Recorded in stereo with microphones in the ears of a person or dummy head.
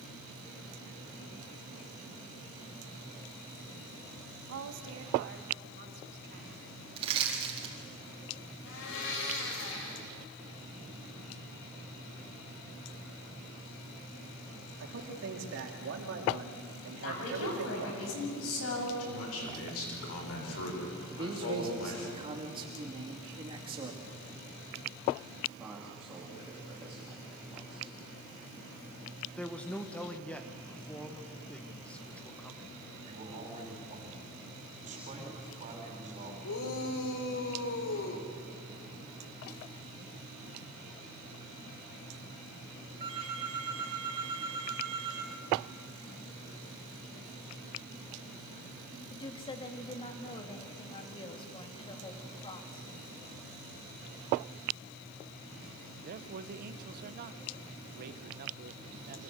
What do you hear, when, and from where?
4.5 s a woman speaking: 75° right (ahead or behind), 1.7 m; by 6.7 s 55° right (ahead or behind), 3.5 m
7.0 s crushing: 35° right (ahead or behind), 4.5 m
8.6 s a blender: 65° left (ahead or behind), 4 m
14.8 s a man speaking: 65° right (ahead or behind), 3.5 m
17.0 s a woman speaking: 85° left, 9 m
19.0 s a man speaking: 85° left, 7 m
21.1 s a man speaking: 25° right (ahead or behind), 2 m
25.6 s a man speaking: 10° right (ahead or behind), 3.5 m
29.3 s a man speaking: 5° left (ahead or behind), 1.5 m
33.0 s a man speaking: 40° right (ahead or behind), 6 m
36.4 s a shout: 80° left, 5 m
43.0 s a phone ringing: 30° right (ahead or behind), 5.5 m
49.1 s a woman speaking: 30° left (ahead or behind), 2.5 m
56.0 s a man speaking: 50° right (ahead or behind), 1.0 m